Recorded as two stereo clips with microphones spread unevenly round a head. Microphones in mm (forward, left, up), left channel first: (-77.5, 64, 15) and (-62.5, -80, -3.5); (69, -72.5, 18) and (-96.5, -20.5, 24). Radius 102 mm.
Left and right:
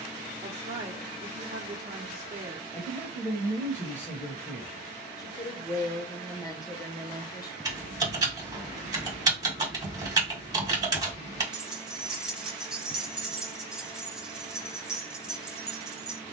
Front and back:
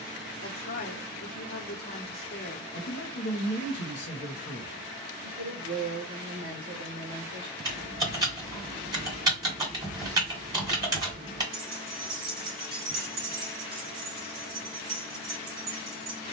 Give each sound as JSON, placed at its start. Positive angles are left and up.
{"t": 0.4, "sound": "a woman speaking", "azimuth_deg": -30, "distance_m": 1.0}
{"t": 2.7, "sound": "a man speaking", "azimuth_deg": 20, "distance_m": 1.0}
{"t": 5.2, "sound": "a woman speaking", "azimuth_deg": 160, "distance_m": 1.1}
{"t": 7.7, "sound": "typing on a keyboard", "azimuth_deg": -145, "distance_m": 1.9}
{"t": 11.5, "sound": "keys jangling", "azimuth_deg": -175, "distance_m": 1.6}